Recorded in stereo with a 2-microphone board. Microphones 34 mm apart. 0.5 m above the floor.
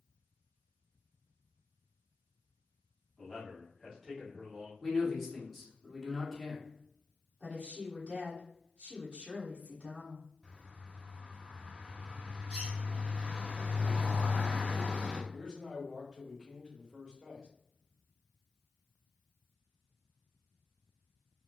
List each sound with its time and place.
3.2 s a man speaking: 5° right (ahead or behind), 1.4 m; by 4.7 s 20° right (ahead or behind), 1.4 m
4.8 s a man speaking: centre (ahead or behind), 1.1 m
7.4 s a woman speaking: 50° right (ahead or behind), 1.7 m
10.4 s a bird: 35° right (ahead or behind), 1.0 m
15.3 s a man speaking: 15° left (ahead or behind), 1.1 m